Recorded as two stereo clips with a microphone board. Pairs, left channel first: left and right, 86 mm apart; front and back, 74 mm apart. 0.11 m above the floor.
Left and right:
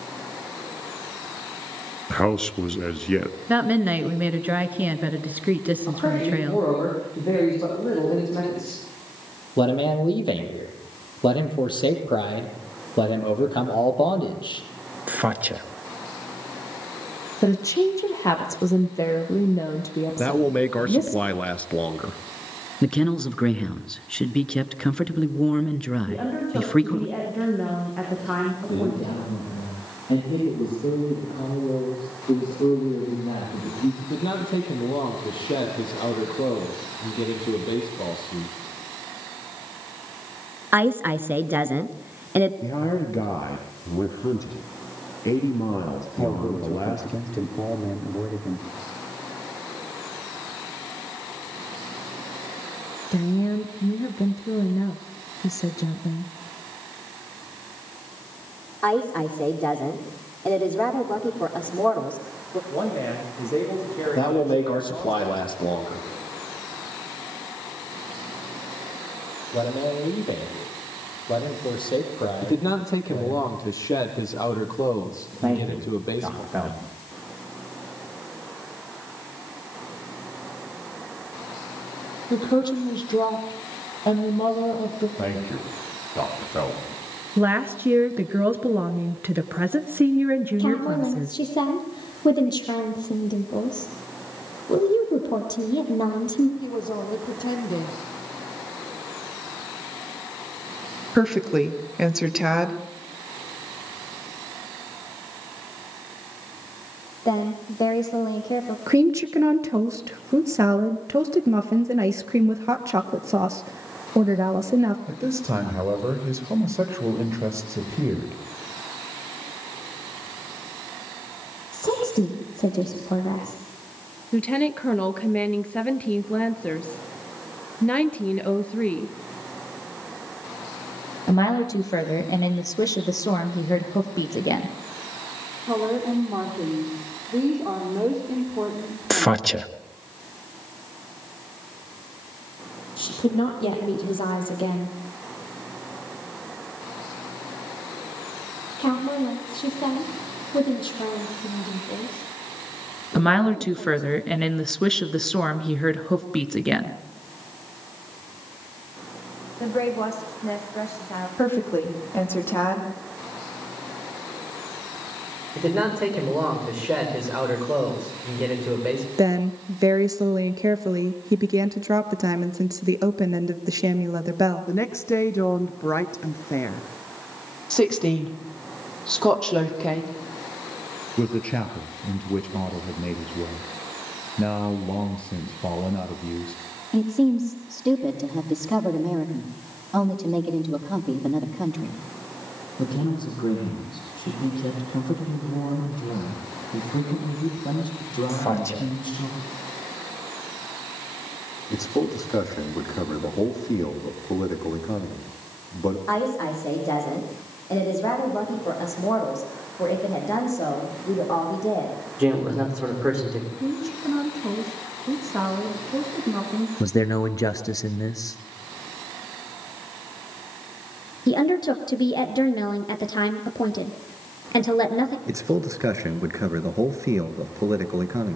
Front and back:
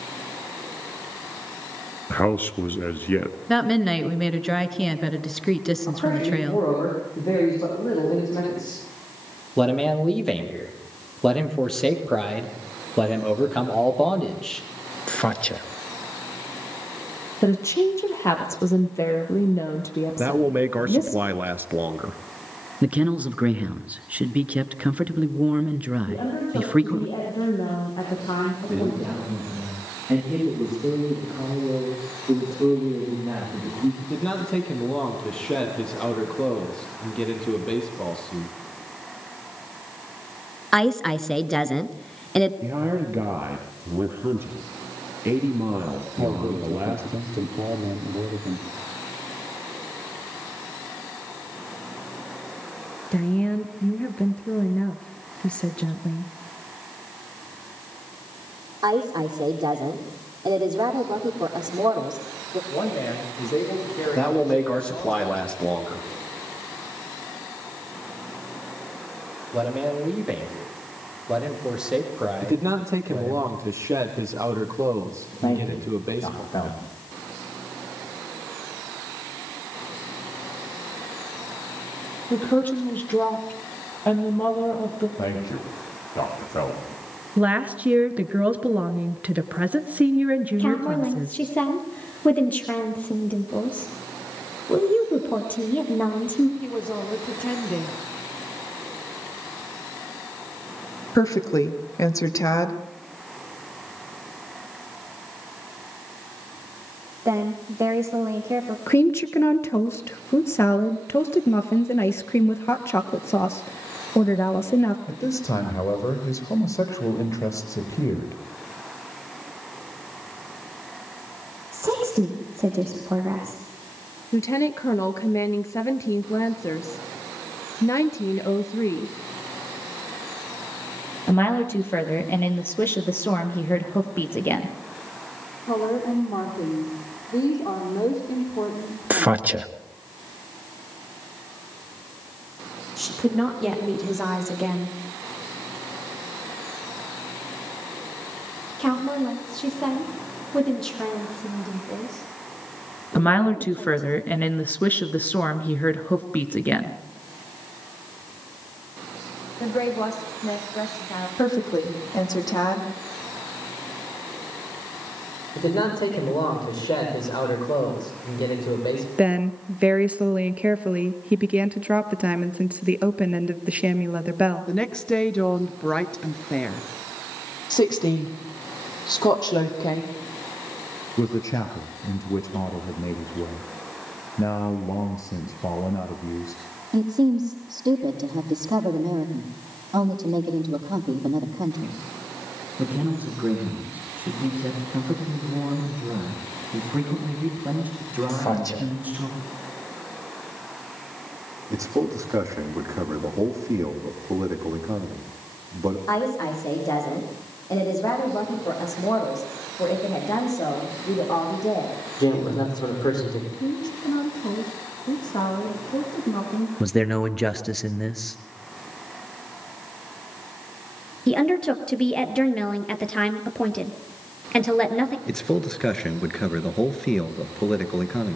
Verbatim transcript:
The house was as yet. About midnight, we made a dry camp at a discreet distance from the trail. Moreover, varies but little in its methods. Let a man leave anger. Let him forsake pride. Let him overcome all bondage. Faccia. But a change in habits was invariably known to be upsetting. That will make our yes. supply last longer. The kennels of greyhounds should be kept comfortably warm and dry. Be frequently. The editor known at the time of window. And if it was early to Colorado, it was earlier than that. It did not take him long to shed his outer clothes and get into a baseball suit. Ice, I say, doesn't. And it. He hired a guide and went hunting eighty miles beyond Alaska. And all men avoided him. Diane, you have been through enough, he said gently. Ice, I say, doesn't, and it is rather lucky for us mortals if one man is able to carry. That will make our supply last longer. Let a man leave anger. Let him forsake pride. It did not take him long to shed his outer clothes and get into a baseball field. The curtain was dropped, and the mother of the... Thank you, Doctor Feldman. Last year, the girls belonging to the present senior and junior classes... Links, she said, with entrancing dimples. Will you report to me at nineteen? He was only pretending. Perfectly, answered Tad. Then, very slowly and carefully. Cream chicken on toast, fruit salad, toasted muffins, and ice cream with hot chocolate sauce, ordered Allison up. At this time, however, his homosexual interests appeared. Sixty, said Joseph Poorgrass. Lieutenant Colonel commanding seventeenth Lancers, nineteen oh three. A mile or two further, and in the swish of the storm, he heard hoofbeats again. Color and marking. These are most important. Faccia. She could not yet meet his eyes again. Count more lengths, she said, with entrancing dimples. A mile or two further, and in the swish of the storm, he heard hoofbeats again. The brave wasp's brushes out. Perfectly, answered Tad. It did not take him long to shed his outer clothes and get into a basement. Then, very slowly and carefully, he began to drop the diamonds into the open end of the chamois leather belt. The next day dawned bright and fair. Sixteen. Scotch loaf cake. Was the chapel into which Otto had made his way, now long since fallen out of use. It seems stupid to have discovered America, only to make it into a copy of another country. The kennels of greyhounds should be kept comfortably warm and dry. Be frequently replenished with dry and changed chocolate. Its full discussion would cover the whole field of political economy. But Ice, I say, doesn't, and it is rather lucky for us mortals, for if it had done so, we would all be dead. Janet was not the sort of person to... Cream chicken on toast, fruit salad, toasted muffins. Was there no injustice in this? He undertook to be at Durnmelling at the time appointed, and to let nothing... Its full discussion would cover the whole field of political economy.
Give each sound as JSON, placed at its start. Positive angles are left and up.
{"t": 2.1, "sound": "a man speaking", "azimuth_deg": 15, "distance_m": 1.1}
{"t": 3.5, "sound": "a woman speaking", "azimuth_deg": -80, "distance_m": 1.5}
{"t": 5.9, "sound": "a man speaking", "azimuth_deg": 35, "distance_m": 8.0}
{"t": 9.6, "sound": "a man speaking", "azimuth_deg": 80, "distance_m": 3.5}
{"t": 15.1, "sound": "a man speaking", "azimuth_deg": -50, "distance_m": 1.1}
{"t": 17.4, "sound": "a woman speaking", "azimuth_deg": 45, "distance_m": 2.5}
{"t": 20.2, "sound": "a man speaking", "azimuth_deg": 150, "distance_m": 1.3}
{"t": 22.8, "sound": "a man speaking", "azimuth_deg": 155, "distance_m": 1.1}
{"t": 26.1, "sound": "a woman speaking", "azimuth_deg": 5, "distance_m": 7.5}
{"t": 28.7, "sound": "a man speaking", "azimuth_deg": 100, "distance_m": 9.5}
{"t": 34.0, "sound": "a man speaking", "azimuth_deg": 75, "distance_m": 4.0}
{"t": 40.7, "sound": "a woman speaking", "azimuth_deg": -80, "distance_m": 1.1}
{"t": 42.6, "sound": "a man speaking", "azimuth_deg": 130, "distance_m": 3.0}
{"t": 46.2, "sound": "a man speaking", "azimuth_deg": 160, "distance_m": 3.5}
{"t": 53.1, "sound": "a woman speaking", "azimuth_deg": 70, "distance_m": 1.6}
{"t": 58.8, "sound": "a woman speaking", "azimuth_deg": 160, "distance_m": 4.0}
{"t": 62.7, "sound": "a man speaking", "azimuth_deg": 30, "distance_m": 6.0}
{"t": 64.2, "sound": "a man speaking", "azimuth_deg": 75, "distance_m": 5.5}
{"t": 69.5, "sound": "a man speaking", "azimuth_deg": 100, "distance_m": 5.5}
{"t": 72.4, "sound": "a man speaking", "azimuth_deg": 135, "distance_m": 3.0}
{"t": 75.4, "sound": "a man speaking", "azimuth_deg": -10, "distance_m": 4.5}
{"t": 82.3, "sound": "a woman speaking", "azimuth_deg": 65, "distance_m": 4.0}
{"t": 85.2, "sound": "a man speaking", "azimuth_deg": 25, "distance_m": 5.5}
{"t": 87.4, "sound": "a woman speaking", "azimuth_deg": -130, "distance_m": 1.6}
{"t": 90.6, "sound": "a woman speaking", "azimuth_deg": 65, "distance_m": 3.5}
{"t": 96.6, "sound": "a woman speaking", "azimuth_deg": 70, "distance_m": 4.0}
{"t": 101.2, "sound": "a woman speaking", "azimuth_deg": -5, "distance_m": 2.0}
{"t": 107.2, "sound": "a woman speaking", "azimuth_deg": 130, "distance_m": 4.5}
{"t": 108.9, "sound": "a woman speaking", "azimuth_deg": -45, "distance_m": 1.8}
{"t": 115.1, "sound": "a man speaking", "azimuth_deg": -35, "distance_m": 3.5}
{"t": 121.7, "sound": "a woman speaking", "azimuth_deg": 115, "distance_m": 6.0}
{"t": 124.3, "sound": "a woman speaking", "azimuth_deg": 20, "distance_m": 1.7}
{"t": 131.3, "sound": "a woman speaking", "azimuth_deg": 50, "distance_m": 3.0}
{"t": 135.7, "sound": "a woman speaking", "azimuth_deg": -25, "distance_m": 4.0}
{"t": 139.1, "sound": "a man speaking", "azimuth_deg": 175, "distance_m": 1.1}
{"t": 143.0, "sound": "a woman speaking", "azimuth_deg": 90, "distance_m": 5.0}
{"t": 148.8, "sound": "a woman speaking", "azimuth_deg": 80, "distance_m": 4.5}
{"t": 153.2, "sound": "a woman speaking", "azimuth_deg": 15, "distance_m": 1.7}
{"t": 159.6, "sound": "a woman speaking", "azimuth_deg": 35, "distance_m": 5.5}
{"t": 161.4, "sound": "a woman speaking", "azimuth_deg": 25, "distance_m": 4.5}
{"t": 165.6, "sound": "a man speaking", "azimuth_deg": -10, "distance_m": 8.0}
{"t": 169.2, "sound": "a woman speaking", "azimuth_deg": -115, "distance_m": 1.6}
{"t": 174.7, "sound": "a woman speaking", "azimuth_deg": 70, "distance_m": 1.2}
{"t": 177.7, "sound": "a woman speaking", "azimuth_deg": 10, "distance_m": 3.5}
{"t": 181.2, "sound": "a man speaking", "azimuth_deg": 15, "distance_m": 1.9}
{"t": 186.9, "sound": "a woman speaking", "azimuth_deg": -175, "distance_m": 4.0}
{"t": 192.8, "sound": "a man speaking", "azimuth_deg": 110, "distance_m": 6.0}
{"t": 198.3, "sound": "a man speaking", "azimuth_deg": 35, "distance_m": 6.0}
{"t": 201.7, "sound": "a man speaking", "azimuth_deg": 135, "distance_m": 4.5}
{"t": 206.1, "sound": "a woman speaking", "azimuth_deg": 35, "distance_m": 8.0}
{"t": 212.2, "sound": "a man speaking", "azimuth_deg": -10, "distance_m": 7.5}
{"t": 213.5, "sound": "a woman speaking", "azimuth_deg": 0, "distance_m": 7.0}
{"t": 216.8, "sound": "a man speaking", "azimuth_deg": 85, "distance_m": 1.4}
{"t": 221.3, "sound": "a woman speaking", "azimuth_deg": 75, "distance_m": 2.5}
{"t": 225.3, "sound": "a man speaking", "azimuth_deg": -80, "distance_m": 1.7}